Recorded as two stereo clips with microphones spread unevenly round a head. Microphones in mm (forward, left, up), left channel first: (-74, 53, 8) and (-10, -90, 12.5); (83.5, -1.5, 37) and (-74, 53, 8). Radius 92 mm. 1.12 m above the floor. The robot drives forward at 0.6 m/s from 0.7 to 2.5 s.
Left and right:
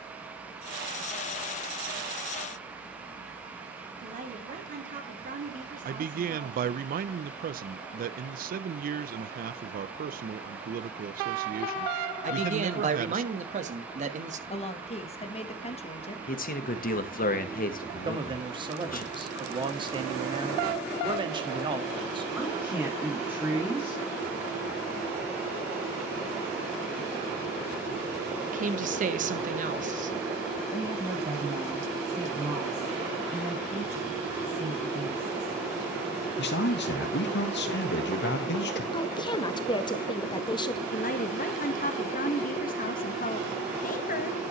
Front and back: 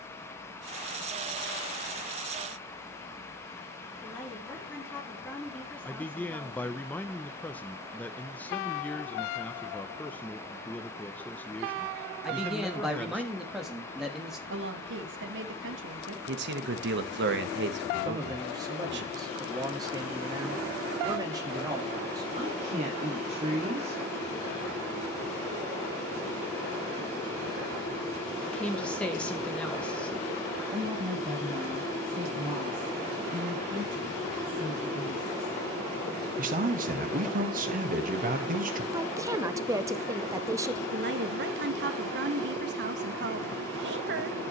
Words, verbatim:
I began by reminding the President that in the seven years and a half of our personal and political association, I we began by reminding the President that in the long peace had made the country different. He'd seen a good deal of flurry and haste before. Some of them are selections of long-standing land. They're mentioned in all accounts. I can't eat trees. I came to say something else. I have no background, save loss, and my country, save peace. Besides that, we felt savage about history. I cannot bear to think that they should have lighted right on top of Brownie Beaver's house and called Beaver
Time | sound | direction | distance
4.0 | a woman speaking | 105° right | 3.5 m
5.8 | a man speaking | 105° right | 0.6 m
12.2 | a man speaking | 110° right | 1.3 m
14.5 | a woman speaking | 165° left | 1.4 m
16.3 | a man speaking | 150° left | 1.2 m
18.1 | a man speaking | 130° right | 1.7 m
22.4 | a woman speaking | 145° right | 1.9 m
28.4 | a woman speaking | 105° right | 1.3 m
30.7 | a woman speaking | 125° right | 6.5 m
36.4 | a man speaking | 125° left | 1.4 m
38.9 | a woman speaking | 135° left | 0.6 m
40.9 | a woman speaking | 150° left | 1.4 m